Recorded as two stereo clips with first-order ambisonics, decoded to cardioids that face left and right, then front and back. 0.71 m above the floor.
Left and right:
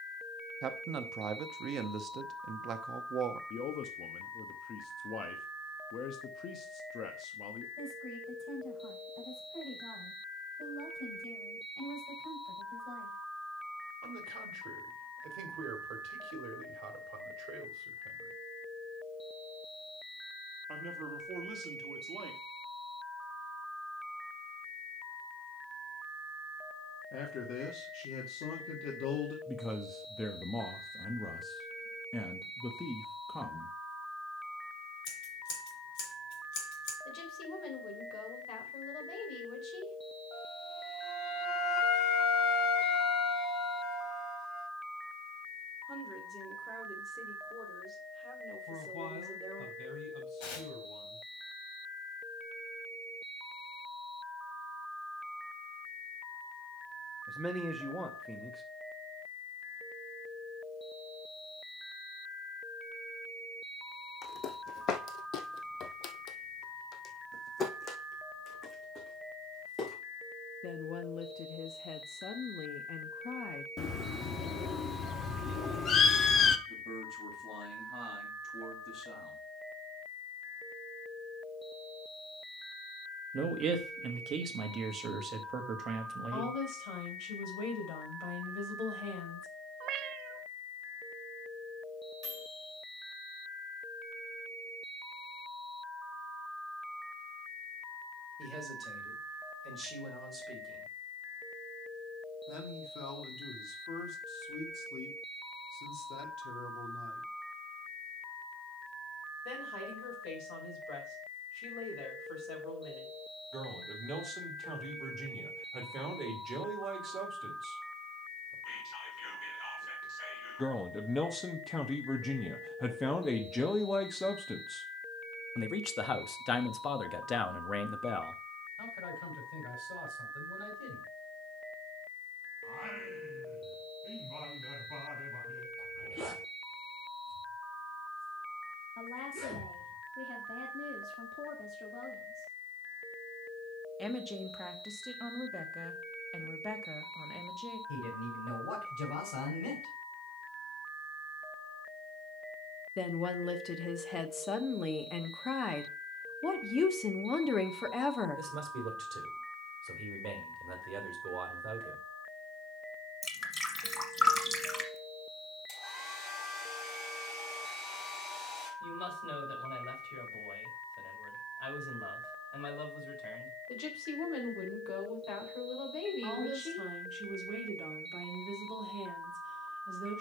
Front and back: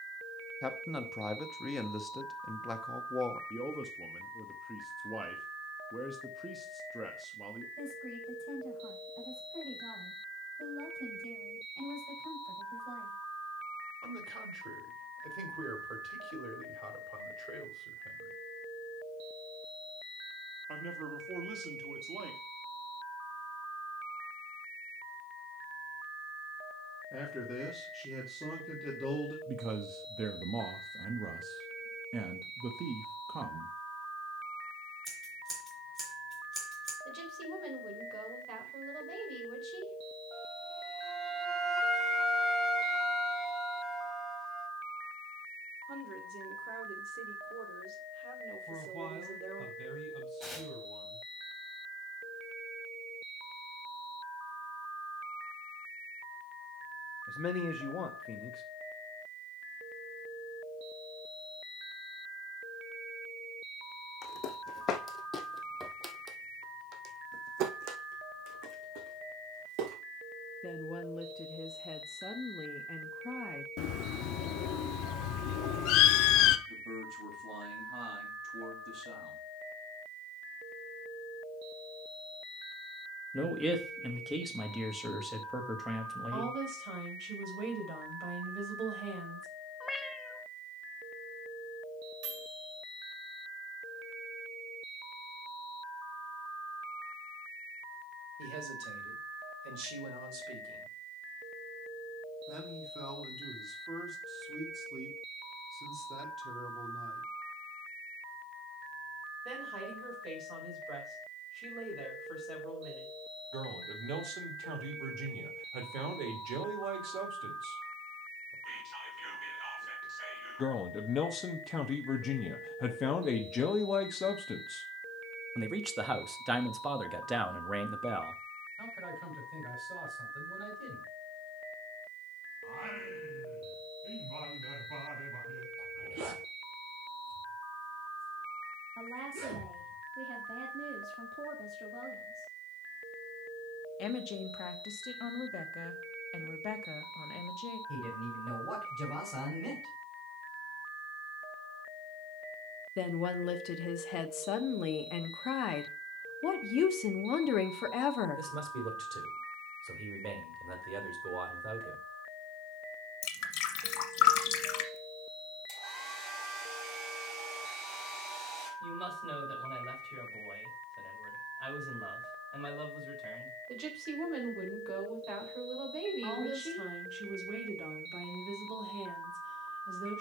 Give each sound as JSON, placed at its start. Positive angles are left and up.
{"t": 0.6, "sound": "a man speaking", "azimuth_deg": -70, "distance_m": 0.6}
{"t": 3.5, "sound": "a man speaking", "azimuth_deg": 95, "distance_m": 0.8}
{"t": 7.8, "sound": "a woman speaking", "azimuth_deg": 140, "distance_m": 3.5}
{"t": 14.0, "sound": "a man speaking", "azimuth_deg": -120, "distance_m": 1.7}
{"t": 20.7, "sound": "a man speaking", "azimuth_deg": -135, "distance_m": 1.6}
{"t": 27.1, "sound": "a man speaking", "azimuth_deg": 90, "distance_m": 1.3}
{"t": 29.5, "sound": "a man speaking", "azimuth_deg": 165, "distance_m": 0.8}
{"t": 35.0, "sound": "scissors", "azimuth_deg": 110, "distance_m": 4.0}
{"t": 37.0, "sound": "a woman speaking", "azimuth_deg": 135, "distance_m": 2.5}
{"t": 40.3, "sound": "a flute", "azimuth_deg": 95, "distance_m": 1.0}
{"t": 45.9, "sound": "a woman speaking", "azimuth_deg": -170, "distance_m": 1.8}
{"t": 48.7, "sound": "a man speaking", "azimuth_deg": 130, "distance_m": 3.5}
{"t": 50.4, "sound": "tearing paper", "azimuth_deg": 80, "distance_m": 2.5}
{"t": 57.3, "sound": "a man speaking", "azimuth_deg": -5, "distance_m": 1.0}
{"t": 64.2, "sound": "footsteps", "azimuth_deg": 35, "distance_m": 1.4}
{"t": 70.6, "sound": "a woman speaking", "azimuth_deg": 70, "distance_m": 0.6}
{"t": 73.8, "sound": "a bird", "azimuth_deg": 30, "distance_m": 0.6}
{"t": 76.7, "sound": "a man speaking", "azimuth_deg": 145, "distance_m": 4.5}
{"t": 83.3, "sound": "a man speaking", "azimuth_deg": -95, "distance_m": 1.1}
{"t": 86.3, "sound": "a woman speaking", "azimuth_deg": 130, "distance_m": 2.5}
{"t": 89.8, "sound": "a cat meowing", "azimuth_deg": -80, "distance_m": 0.6}
{"t": 92.2, "sound": "a microwave", "azimuth_deg": 165, "distance_m": 4.0}
{"t": 98.4, "sound": "a man speaking", "azimuth_deg": -170, "distance_m": 3.0}
{"t": 102.5, "sound": "a man speaking", "azimuth_deg": 115, "distance_m": 1.9}
{"t": 109.5, "sound": "a woman speaking", "azimuth_deg": 120, "distance_m": 4.0}
{"t": 113.5, "sound": "a man speaking", "azimuth_deg": -150, "distance_m": 2.5}
{"t": 118.7, "sound": "whispering", "azimuth_deg": 130, "distance_m": 2.5}
{"t": 120.6, "sound": "a man speaking", "azimuth_deg": 25, "distance_m": 0.6}
{"t": 125.5, "sound": "a man speaking", "azimuth_deg": 115, "distance_m": 0.6}
{"t": 128.8, "sound": "a man speaking", "azimuth_deg": 95, "distance_m": 3.5}
{"t": 132.6, "sound": "singing", "azimuth_deg": 155, "distance_m": 3.5}
{"t": 135.8, "sound": "a zipper", "azimuth_deg": -170, "distance_m": 3.0}
{"t": 139.0, "sound": "a woman speaking", "azimuth_deg": 130, "distance_m": 1.5}
{"t": 144.0, "sound": "a woman speaking", "azimuth_deg": 5, "distance_m": 1.0}
{"t": 147.9, "sound": "a man speaking", "azimuth_deg": 95, "distance_m": 3.5}
{"t": 153.0, "sound": "a woman speaking", "azimuth_deg": 25, "distance_m": 0.9}
{"t": 158.4, "sound": "a man speaking", "azimuth_deg": -135, "distance_m": 2.5}
{"t": 163.2, "sound": "dripping", "azimuth_deg": 10, "distance_m": 1.4}
{"t": 165.7, "sound": "a hair dryer", "azimuth_deg": 145, "distance_m": 5.0}
{"t": 168.8, "sound": "a woman speaking", "azimuth_deg": 100, "distance_m": 3.0}
{"t": 173.7, "sound": "a woman speaking", "azimuth_deg": 125, "distance_m": 2.5}
{"t": 176.2, "sound": "a woman speaking", "azimuth_deg": -145, "distance_m": 2.0}